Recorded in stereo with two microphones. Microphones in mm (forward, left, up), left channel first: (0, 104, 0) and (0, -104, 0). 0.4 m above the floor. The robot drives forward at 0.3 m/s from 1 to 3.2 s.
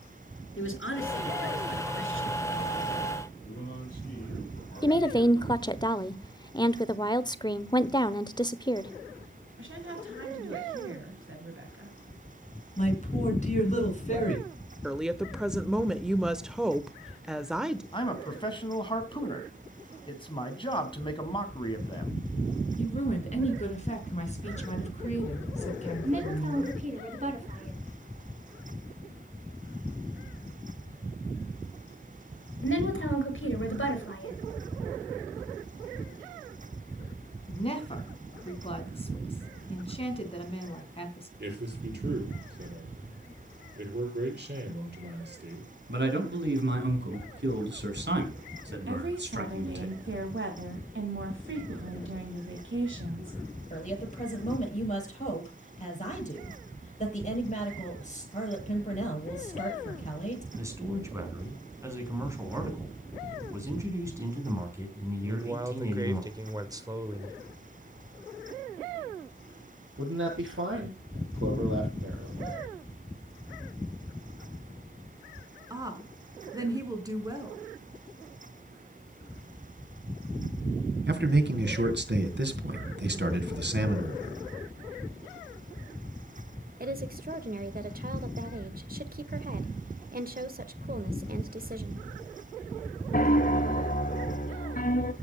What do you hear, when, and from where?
0.6 s a man speaking: 75° left (ahead or behind), 4.5 m; by 2.4 s 70° left (ahead or behind), 5 m
3.4 s a man speaking: 40° left (ahead or behind), 5.5 m
4.8 s a woman speaking: 20° left (ahead or behind), 1.0 m
9.6 s a woman speaking: 75° right (ahead or behind), 7.5 m
12.8 s a man speaking: 35° left (ahead or behind), 5.5 m
14.8 s a woman speaking: 5° right (ahead or behind), 0.9 m
17.9 s a man speaking: 25° left (ahead or behind), 3.5 m
22.8 s a woman speaking: 35° left (ahead or behind), 5 m
26.0 s a woman speaking: 35° right (ahead or behind), 5 m
32.6 s a woman speaking: 70° left (ahead or behind), 6 m
37.5 s a woman speaking: 30° left (ahead or behind), 3.5 m
41.4 s a man speaking: 55° right (ahead or behind), 6.5 m
45.9 s a man speaking: 60° right (ahead or behind), 4 m
48.9 s a woman speaking: 70° right (ahead or behind), 2.5 m
53.7 s a woman speaking: 35° left (ahead or behind), 10 m
60.5 s a man speaking: 15° right (ahead or behind), 4.5 m
65.2 s a man speaking: 20° right (ahead or behind), 1.6 m
70.0 s a man speaking: 80° right, 7.5 m
75.7 s a woman speaking: 15° right (ahead or behind), 4.5 m
81.1 s a man speaking: 55° right (ahead or behind), 3 m
86.8 s a woman speaking: 45° right (ahead or behind), 1.5 m
93.1 s a piano: 45° left (ahead or behind), 1.1 m